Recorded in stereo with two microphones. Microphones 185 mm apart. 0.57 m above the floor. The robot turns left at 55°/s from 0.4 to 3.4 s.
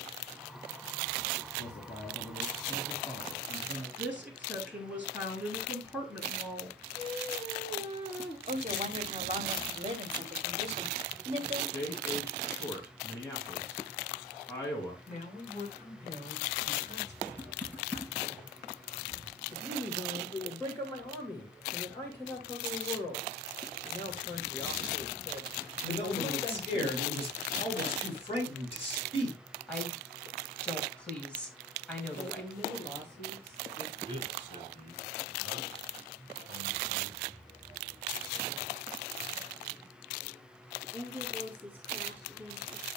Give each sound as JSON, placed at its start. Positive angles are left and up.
{"t": 1.6, "sound": "a man speaking", "azimuth_deg": 95, "distance_m": 3.5}
{"t": 4.0, "sound": "a woman speaking", "side_deg": -5, "distance_m": 5.0}
{"t": 7.0, "sound": "singing", "side_deg": 25, "distance_m": 4.5}
{"t": 8.5, "sound": "a woman speaking", "side_deg": -35, "distance_m": 1.6}
{"t": 11.7, "sound": "a woman speaking", "side_deg": 15, "distance_m": 4.5}
{"t": 15.1, "sound": "a woman speaking", "side_deg": 40, "distance_m": 5.5}
{"t": 17.3, "sound": "typing on a keyboard", "side_deg": 10, "distance_m": 5.0}
{"t": 19.5, "sound": "a man speaking", "side_deg": 20, "distance_m": 2.5}
{"t": 25.8, "sound": "a man speaking", "side_deg": 30, "distance_m": 6.5}
{"t": 29.7, "sound": "a woman speaking", "side_deg": 5, "distance_m": 3.0}
{"t": 32.1, "sound": "a woman speaking", "side_deg": 30, "distance_m": 8.0}
{"t": 34.1, "sound": "a man speaking", "side_deg": -35, "distance_m": 3.0}
{"t": 40.8, "sound": "a woman speaking", "side_deg": -10, "distance_m": 4.0}